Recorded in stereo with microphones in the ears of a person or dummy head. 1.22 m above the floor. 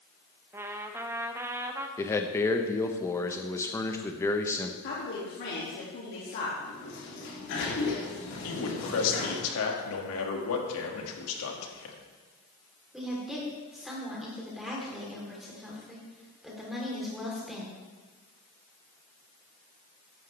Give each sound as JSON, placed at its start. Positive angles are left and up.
{"t": 0.5, "sound": "a trumpet", "side_deg": -15, "distance_m": 0.8}
{"t": 2.0, "sound": "a man speaking", "side_deg": 15, "distance_m": 1.1}
{"t": 4.8, "sound": "a woman speaking", "side_deg": 60, "distance_m": 2.5}
{"t": 6.6, "sound": "a sliding door", "side_deg": 60, "distance_m": 3.5}
{"t": 8.4, "sound": "a man speaking", "side_deg": 75, "distance_m": 2.5}
{"t": 12.9, "sound": "a woman speaking", "side_deg": 0, "distance_m": 3.5}